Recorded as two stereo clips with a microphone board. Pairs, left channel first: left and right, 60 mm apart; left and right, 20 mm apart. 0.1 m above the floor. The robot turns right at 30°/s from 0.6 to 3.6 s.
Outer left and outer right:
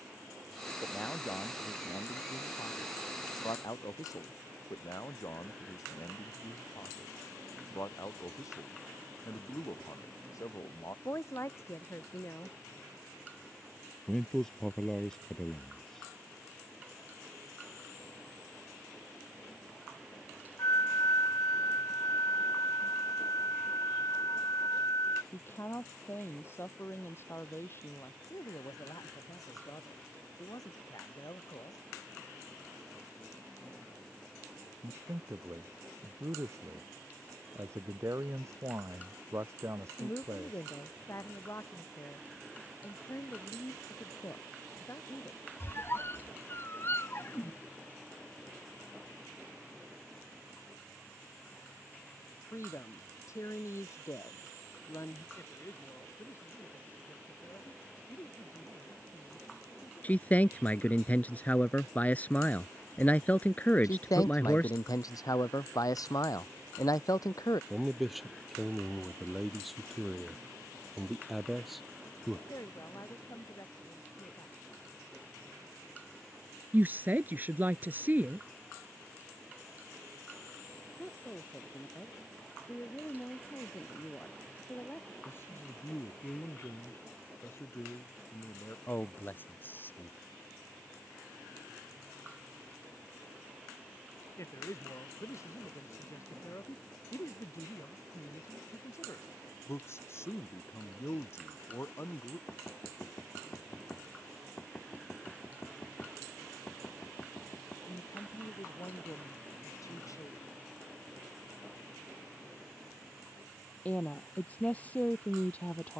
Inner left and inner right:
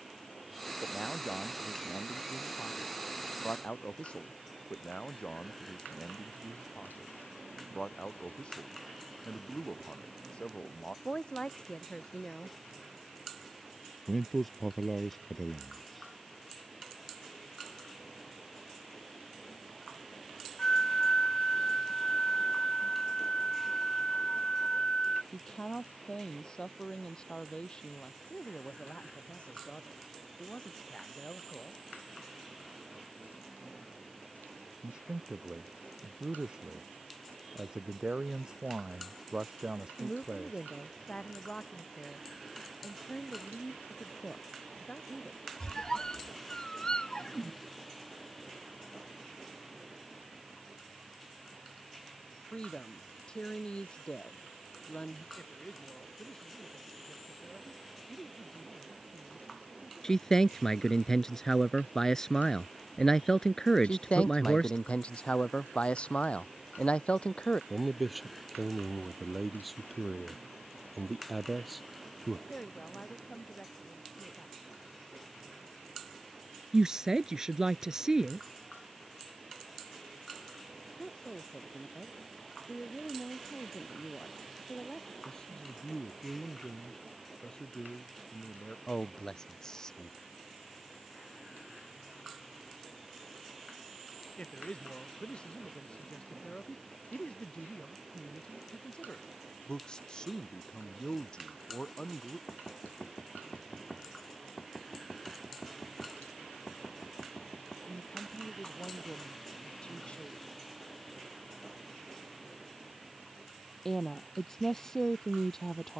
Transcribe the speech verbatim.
But now John put his hand into his pocket, brought out of his coat. But now John put his hand into his pocket, brought out of his coat, and blew upon it several marks. Boys like to get hurt, you know. Cuentos populares catalanes. You cannot feign suffering and starvation like... Silvia was the Latin professor's daughter. She wasn't scandal, of course. Instinctively, brutishly, as the Gadarian swine rushed down a steep place. Moved to the window, sat in the rocking chair, and turned the leaves of the book without reading. Freedom, tyranny's dead. Run. She thanked my good intentions, however, by a smile, and I felt encouraged she to put my, my horse. Good intentions, however, by a smile, and I felt encouraged. Then the bishop came in with the lady superior, and the abbess, who. Very well, I will come directly and see about it. You said you should like to see it. Not so, said Vincent. We are really more intelligent than you are. For the rest, this is a review of William James, Professor Dewey, and the American. Oh, blessed sleep. If there is moral criticism against suggestive therapy, it is the duty of the community to consider it. Books soon become mildewed or unglued. In company with one woman and two children. Anna, it's necessary for me to have a talk.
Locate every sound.
0.8 s a man speaking: 20° left; by 4.3 s 105° left
4.7 s a man speaking: 60° left (ahead or behind)
11.1 s a woman speaking: 45° left (ahead or behind)
14.1 s a man speaking: 10° left (ahead or behind)
20.6 s a flute: 65° left (ahead or behind)
25.3 s a woman speaking: 40° left (ahead or behind)
28.3 s a man speaking: 70° left (ahead or behind)
34.8 s a man speaking: 50° right (ahead or behind)
40.0 s a woman speaking: 45° left (ahead or behind)
45.6 s a squeak: 40° left (ahead or behind)
52.5 s a woman speaking: 50° left (ahead or behind)
55.4 s a man speaking: 45° left (ahead or behind)
60.0 s a man speaking: 25° left (ahead or behind)
63.8 s a man speaking: 70° left (ahead or behind)
67.7 s a man speaking: 5° right (ahead or behind)
72.5 s a woman speaking: 55° left (ahead or behind)
76.7 s a woman speaking: 30° right (ahead or behind)
81.0 s a woman speaking: 25° left (ahead or behind)
85.2 s a man speaking: 40° left (ahead or behind)
88.9 s a man speaking: 30° left (ahead or behind)
94.4 s a man speaking: 50° left (ahead or behind)
99.7 s a man speaking: 45° left (ahead or behind)
102.5 s knocking: 25° left (ahead or behind)
107.8 s a woman speaking: 60° left (ahead or behind)
113.8 s a woman speaking: 25° left (ahead or behind)